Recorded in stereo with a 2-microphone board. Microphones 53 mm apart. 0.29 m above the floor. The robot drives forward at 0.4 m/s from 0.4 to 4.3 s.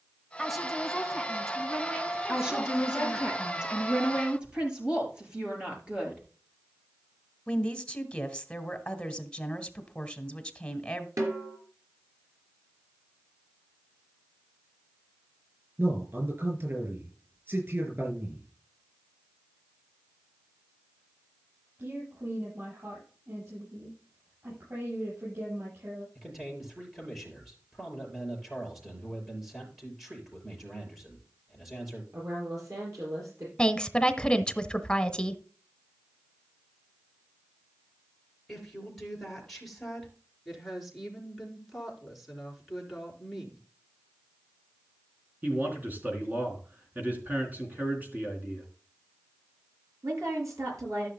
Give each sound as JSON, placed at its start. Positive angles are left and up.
{"t": 0.4, "sound": "a woman speaking", "side_deg": 0, "distance_m": 2.5}
{"t": 2.3, "sound": "a woman speaking", "side_deg": -20, "distance_m": 4.5}
{"t": 7.5, "sound": "a woman speaking", "side_deg": 15, "distance_m": 1.5}
{"t": 11.2, "sound": "a snare drum", "side_deg": -75, "distance_m": 3.5}
{"t": 15.8, "sound": "a man speaking", "side_deg": -50, "distance_m": 5.5}
{"t": 21.8, "sound": "a woman speaking", "side_deg": -65, "distance_m": 8.5}
{"t": 26.1, "sound": "a man speaking", "side_deg": -5, "distance_m": 5.5}
{"t": 32.1, "sound": "a woman speaking", "side_deg": -80, "distance_m": 6.5}
{"t": 33.6, "sound": "a woman speaking", "side_deg": 15, "distance_m": 0.9}
{"t": 38.5, "sound": "a woman speaking", "side_deg": 5, "distance_m": 4.5}
{"t": 40.5, "sound": "a woman speaking", "side_deg": 0, "distance_m": 4.5}
{"t": 45.4, "sound": "a man speaking", "side_deg": -35, "distance_m": 3.5}
{"t": 50.0, "sound": "a woman speaking", "side_deg": -75, "distance_m": 6.5}